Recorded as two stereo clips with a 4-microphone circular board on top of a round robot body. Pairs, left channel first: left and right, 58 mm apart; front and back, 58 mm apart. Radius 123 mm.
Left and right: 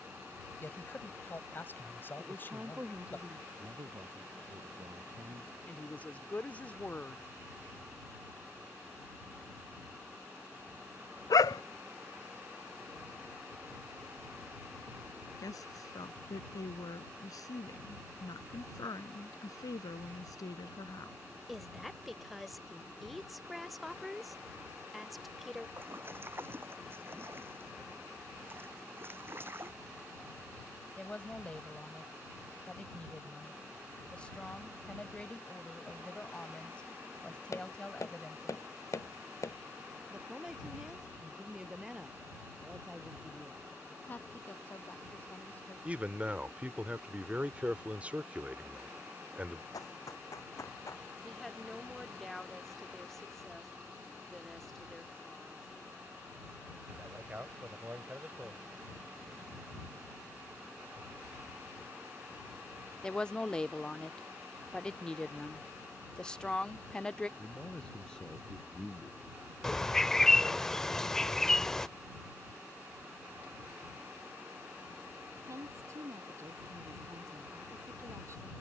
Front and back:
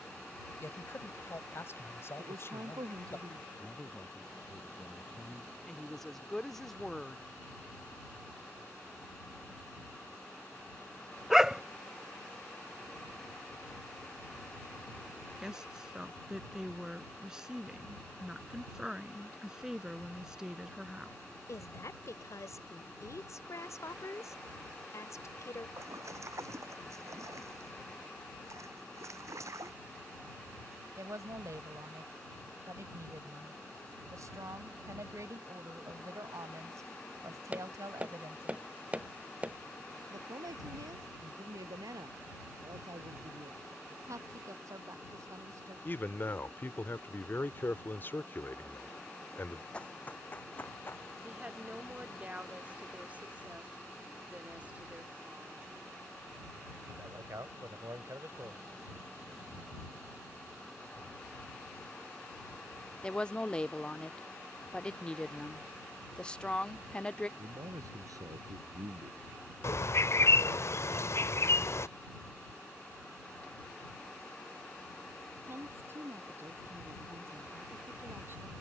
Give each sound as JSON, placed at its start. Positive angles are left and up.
{"t": 0.6, "sound": "a man speaking", "azimuth_deg": 40}
{"t": 2.2, "sound": "a woman speaking", "azimuth_deg": -160}
{"t": 3.6, "sound": "a man speaking", "azimuth_deg": -70}
{"t": 5.7, "sound": "a woman speaking", "azimuth_deg": 80}
{"t": 11.3, "sound": "a dog barking", "azimuth_deg": 95}
{"t": 15.4, "sound": "a woman speaking", "azimuth_deg": 100}
{"t": 21.5, "sound": "a woman speaking", "azimuth_deg": 0}
{"t": 25.8, "sound": "a splash", "azimuth_deg": -145}
{"t": 31.0, "sound": "a woman speaking", "azimuth_deg": 160}
{"t": 37.5, "sound": "tapping", "azimuth_deg": 115}
{"t": 40.1, "sound": "a woman speaking", "azimuth_deg": -170}
{"t": 44.0, "sound": "a woman speaking", "azimuth_deg": 155}
{"t": 45.9, "sound": "a man speaking", "azimuth_deg": -35}
{"t": 49.7, "sound": "running footsteps", "azimuth_deg": 70}
{"t": 51.2, "sound": "a woman speaking", "azimuth_deg": 170}
{"t": 57.0, "sound": "a man speaking", "azimuth_deg": -150}
{"t": 63.0, "sound": "a woman speaking", "azimuth_deg": 40}
{"t": 67.4, "sound": "a man speaking", "azimuth_deg": 170}
{"t": 69.6, "sound": "a bird", "azimuth_deg": 10}
{"t": 75.5, "sound": "a woman speaking", "azimuth_deg": -130}